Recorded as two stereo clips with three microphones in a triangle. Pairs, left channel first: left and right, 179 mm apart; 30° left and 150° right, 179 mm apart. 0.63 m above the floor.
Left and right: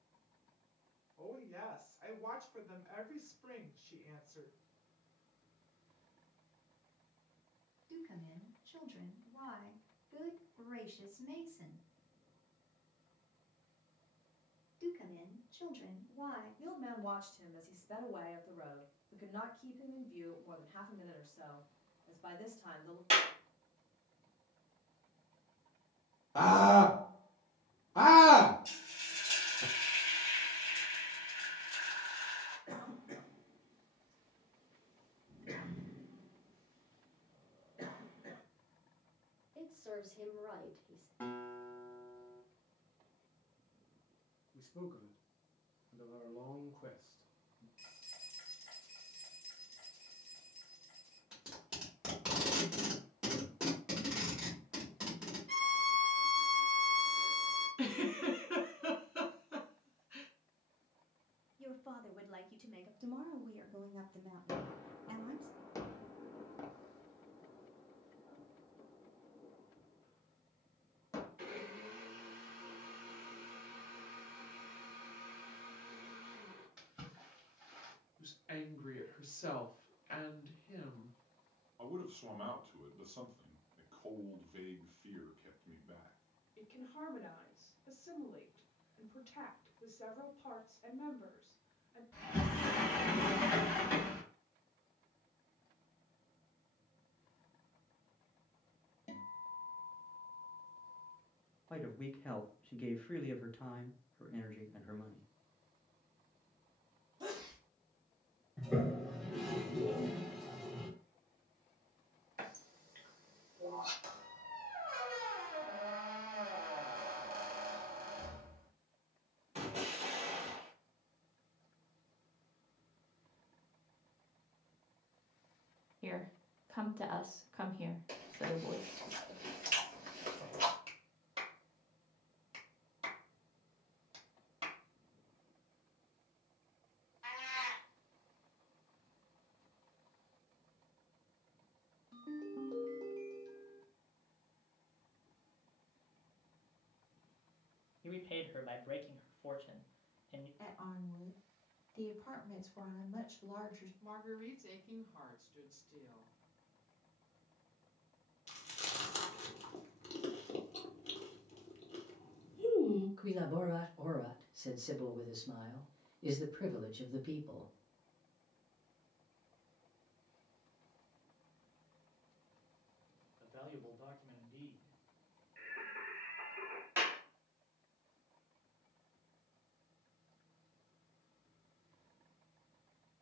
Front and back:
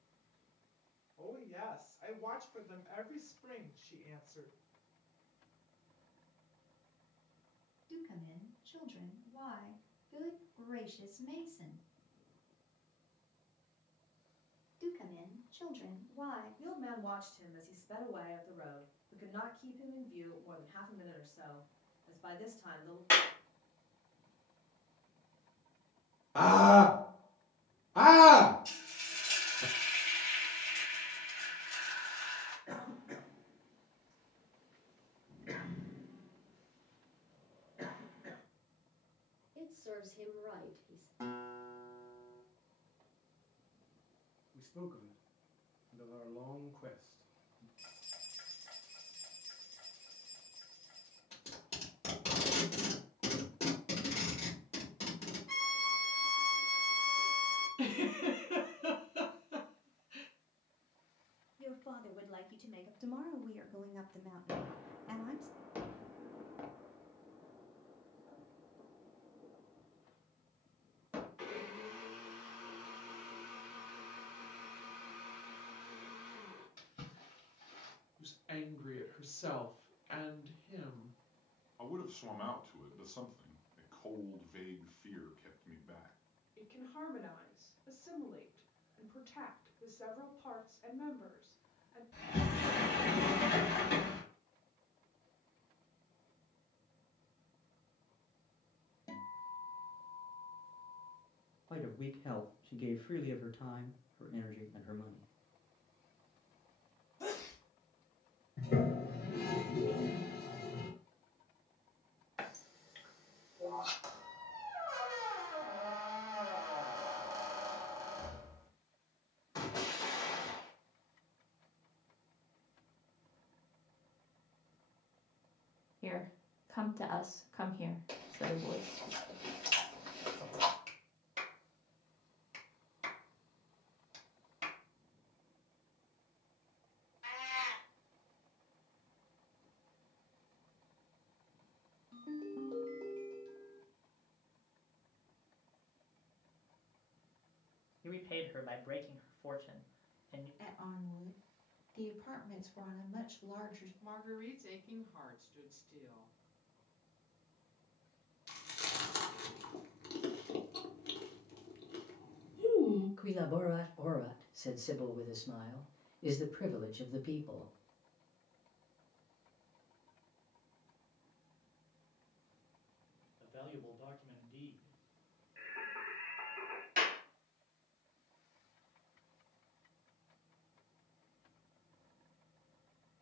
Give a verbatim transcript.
"Oh, yes, I watch for them every spring," she answered. Do come in, children. Why, good gracious Mason! Do come in, children. Why? The old man watched him as he sped away up the road, but could not keep him in view more than half a minute or so, as by this time the... Ah! Ah! It serves him right, he said. We spoke of it, and of our long quest. Your father would like you to make up. Tomorrow we are going up the mountain, and I'm... Was angry at herself and him. I would have swum out to it, but something, a cold, vague fear kept me back. It can harmonize, assimilate, and protect the several parts and members. And In spite of weak health, she gave freely of her time, her energy, and her money. Here, come to us, come here, said a voice. He repaid her by breaking her fortune, and at Arnwood, the apartments were on a much larger... Marguerite's aching heart stood still. Qui laborat orat, said Sybil with a smile, is the privilege of the people. A valuable document indeed.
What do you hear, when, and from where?
1.2 s a woman speaking: 15° right, 1.4 m
7.9 s a woman speaking: 20° right, 1.6 m
14.8 s a woman speaking: 105° left, 1.1 m
16.6 s a woman speaking: 75° left, 0.7 m
23.1 s a clap: 45° right, 0.8 m
26.4 s a scream: 110° left, 0.9 m
28.6 s frying: 60° right, 1.6 m
32.7 s a cough: 70° right, 1.7 m
39.5 s a woman speaking: 175° right, 1.0 m
41.2 s a guitar: 160° left, 0.5 m
44.5 s a man speaking: 100° left, 0.5 m
47.8 s keys jangling: 70° right, 1.2 m
51.3 s tape being pulled: 5° right, 1.3 m
55.5 s a violin: 45° right, 1.2 m
57.8 s a giggle: 170° right, 1.6 m
61.6 s a woman speaking: 10° left, 0.7 m
63.0 s a woman speaking: 70° right, 0.6 m
64.5 s a gunshot: 140° left, 0.5 m
71.4 s a blender: 65° right, 1.3 m
76.8 s a splash: 5° right, 1.7 m
78.2 s a woman speaking: 75° left, 0.9 m
81.8 s a man speaking: 55° right, 0.7 m
86.6 s a woman speaking: 100° left, 1.1 m
92.1 s a sliding door: 15° left, 1.1 m
99.1 s a guitar: 85° left, 0.5 m
101.7 s a man speaking: 15° left, 0.6 m
107.2 s a sneeze: 40° right, 0.9 m
108.6 s a toilet flushing: straight ahead, 0.5 m
112.4 s a running tap: 60° right, 1.1 m
114.0 s a squeak: 80° right, 0.6 m
119.5 s an explosion: 40° right, 0.6 m
126.0 s a woman speaking: 25° right, 0.6 m
128.1 s chewing: 95° right, 0.9 m
130.9 s a clap: 135° right, 1.0 m
137.2 s a cat meowing: 10° left, 1.1 m
142.1 s a ringtone: 130° right, 0.6 m
148.0 s a man speaking: 85° left, 0.6 m
150.6 s a woman speaking: 20° left, 0.9 m
154.0 s a woman speaking: 75° right, 1.6 m
158.5 s chewing: 45° left, 0.6 m
163.2 s a man speaking: 35° right, 0.8 m
173.4 s a man speaking: 20° right, 1.2 m
175.6 s singing: 80° right, 0.9 m
177.0 s a clap: 165° right, 0.9 m